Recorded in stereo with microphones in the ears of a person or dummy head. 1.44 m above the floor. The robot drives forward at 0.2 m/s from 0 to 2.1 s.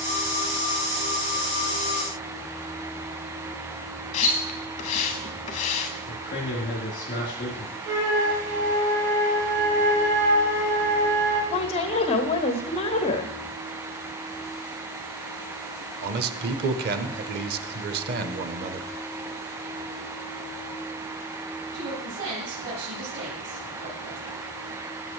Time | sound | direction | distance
4.1 | a splash | 30° left (ahead or behind) | 0.7 m
6.1 | a man speaking | 45° left (ahead or behind) | 3.5 m
7.8 | a flute | 70° right (ahead or behind) | 6 m
11.5 | a woman speaking | 30° left (ahead or behind) | 1.0 m
16.0 | a man speaking | 60° right (ahead or behind) | 0.9 m
21.7 | a woman speaking | 65° right (ahead or behind) | 4 m